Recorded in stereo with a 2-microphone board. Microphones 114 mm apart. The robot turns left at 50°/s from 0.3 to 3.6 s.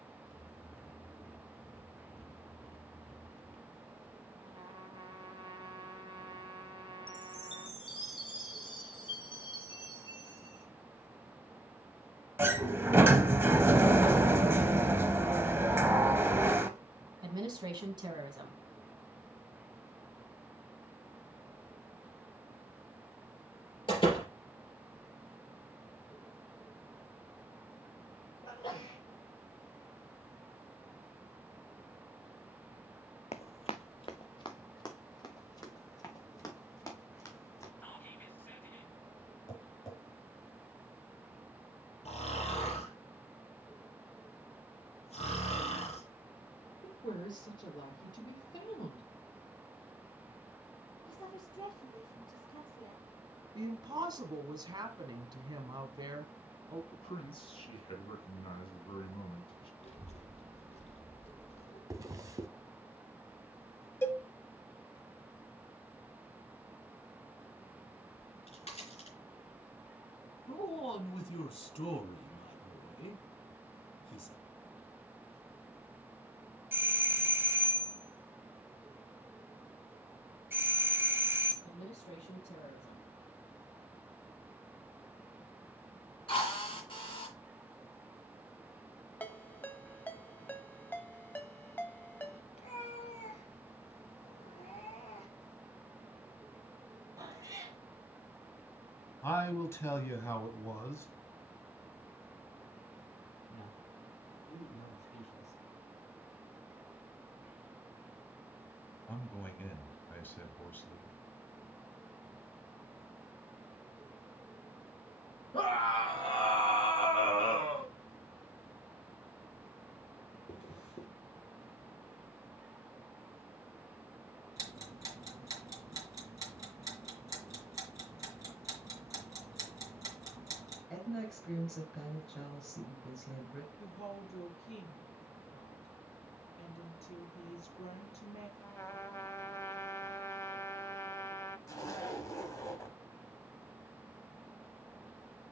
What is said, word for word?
Administration terrorism. Where is such a lackey to be found? I suffer dreadfully from dyslexia. The impossible was happening to him out there. Oh, the prince she had recognized at the very moment. Go on with your story, my boy, he said. Administration terrorism. I will tell you how it was. No. No, speechless. I'm going in, I said hoarsely. Edna experienced a panic jealousy because he had written, "Behold, O king," he cried, "and until he is grown to man..."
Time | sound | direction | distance
4.4 | a trumpet | 45° right (ahead or behind) | 1.3 m
7.1 | a chime | 50° left (ahead or behind) | 2.5 m
12.4 | a sliding door | 20° right (ahead or behind) | 0.8 m
17.2 | a woman speaking | 40° right (ahead or behind) | 2 m
23.9 | a door slam | 45° left (ahead or behind) | 4 m
28.4 | a sneeze | 40° left (ahead or behind) | 4.5 m
33.3 | running footsteps | 70° left (ahead or behind) | 0.6 m
37.8 | whispering | 20° left (ahead or behind) | 1.0 m
39.5 | tapping | 35° left (ahead or behind) | 4.5 m
42.0 | snoring | 70° left (ahead or behind) | 4 m
46.8 | a woman speaking | 45° left (ahead or behind) | 4.5 m
51.1 | a woman speaking | 40° left (ahead or behind) | 4 m
53.5 | a woman speaking | 40° right (ahead or behind) | 1.4 m
56.9 | a man speaking | 55° left (ahead or behind) | 2.5 m
59.8 | a child speaking | 80° left | 4.5 m
61.9 | a zipper | 35° right (ahead or behind) | 0.8 m
64.0 | a cowbell | 20° left (ahead or behind) | 0.8 m
68.2 | a crack | 65° left (ahead or behind) | 4 m
70.5 | a man speaking | 60° left (ahead or behind) | 1.9 m
76.7 | a doorbell | 20° right (ahead or behind) | 1.4 m
81.6 | a woman speaking | 65° left (ahead or behind) | 3.5 m
86.3 | a drill | 50° left (ahead or behind) | 3.5 m
89.2 | a ringtone | 15° left (ahead or behind) | 0.7 m
92.5 | a cat meowing | 80° left | 2.5 m
97.2 | a cat meowing | 35° right (ahead or behind) | 1.7 m
99.2 | a man speaking | 25° left (ahead or behind) | 1.5 m
103.5 | a man speaking | 80° left | 5 m
109.1 | a man speaking | 15° left (ahead or behind) | 1.3 m
115.5 | a scream | 50° left (ahead or behind) | 3 m
120.5 | a zipper | 70° left (ahead or behind) | 2 m
124.6 | ticking | 35° right (ahead or behind) | 2.5 m
130.9 | a woman speaking | 5° left (ahead or behind) | 3 m
133.8 | a woman speaking | 65° left (ahead or behind) | 4.5 m
138.6 | a trumpet | 25° left (ahead or behind) | 0.5 m
141.7 | a zipper | 30° left (ahead or behind) | 1.3 m